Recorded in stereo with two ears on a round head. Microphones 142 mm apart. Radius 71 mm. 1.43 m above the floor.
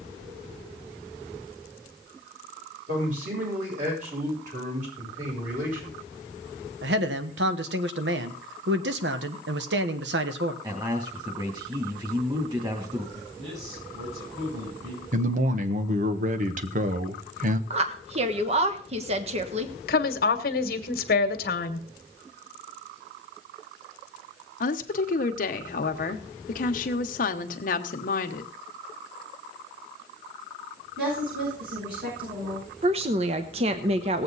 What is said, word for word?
Some seemingly absolute terms contain relation. Ahead of them, Tom distinguished a man who had dismounted and was standing beside his horse. At last, with a great heave, he moved it out of the... This was equivalent. In the morning, when we were ready to go, and... Ah, here you are, he said cheerfully. Come as often as you can spare the time. On this particular day, however, the cashier was silent and absent-minded. Nelson Smith is a respectable man. Personally, I can't make out what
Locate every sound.
2.9 s a man speaking: 55° right (ahead or behind), 8 m
6.8 s a man speaking: 80° right, 1.3 m
10.6 s a man speaking: 25° right (ahead or behind), 3 m
13.2 s a man speaking: 45° right (ahead or behind), 9 m
15.1 s a man speaking: 55° right (ahead or behind), 1.3 m
17.7 s a woman speaking: 45° right (ahead or behind), 1.5 m
19.9 s a woman speaking: 70° left (ahead or behind), 1.4 m
24.6 s a woman speaking: 60° left (ahead or behind), 1.2 m
31.0 s a woman speaking: 70° right (ahead or behind), 9.5 m
32.8 s a woman speaking: 40° right (ahead or behind), 0.8 m